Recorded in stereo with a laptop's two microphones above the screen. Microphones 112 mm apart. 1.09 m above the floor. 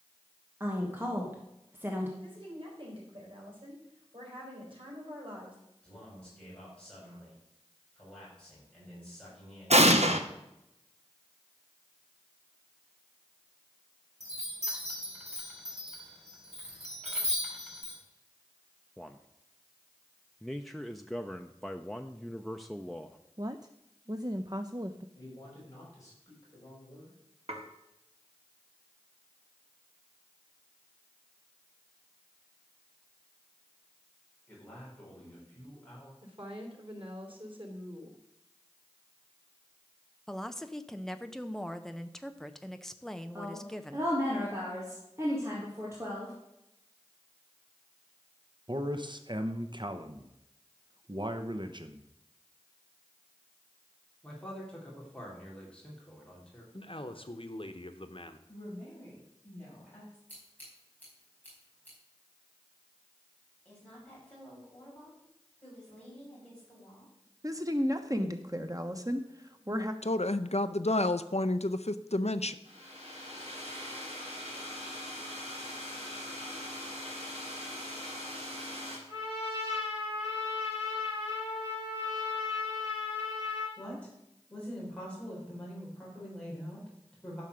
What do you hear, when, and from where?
0.6 s a woman speaking: 20° right (ahead or behind), 1.1 m
2.2 s a woman speaking: 55° right (ahead or behind), 4.5 m
5.8 s a man speaking: 10° left (ahead or behind), 5.5 m
9.7 s an explosion: 75° right (ahead or behind), 0.9 m
14.2 s a chime: 85° right, 4 m
19.0 s a man speaking: centre (ahead or behind), 0.6 m
23.4 s a woman speaking: 35° right (ahead or behind), 0.6 m
25.1 s a man speaking: 30° left (ahead or behind), 5 m
27.5 s dishes clattering: 65° right (ahead or behind), 1.8 m
34.5 s a man speaking: 15° left (ahead or behind), 4.5 m
36.2 s a woman speaking: 55° right (ahead or behind), 3 m
40.3 s a woman speaking: 5° left (ahead or behind), 0.5 m
43.4 s a woman speaking: 25° right (ahead or behind), 1.8 m
48.7 s a man speaking: 45° right (ahead or behind), 0.7 m
54.2 s a man speaking: 10° left (ahead or behind), 2.5 m
56.7 s a man speaking: 55° left (ahead or behind), 1.0 m
58.5 s a woman speaking: 20° left (ahead or behind), 6.5 m
60.3 s scissors: 15° left (ahead or behind), 4.5 m
63.6 s a woman speaking: 10° left (ahead or behind), 5.5 m
67.4 s a woman speaking: 30° right (ahead or behind), 1.2 m
70.0 s a woman speaking: 75° left (ahead or behind), 0.5 m
72.7 s a hair dryer: 70° right (ahead or behind), 2 m
79.1 s a trumpet: 50° left (ahead or behind), 7 m
83.8 s a woman speaking: 10° left (ahead or behind), 4 m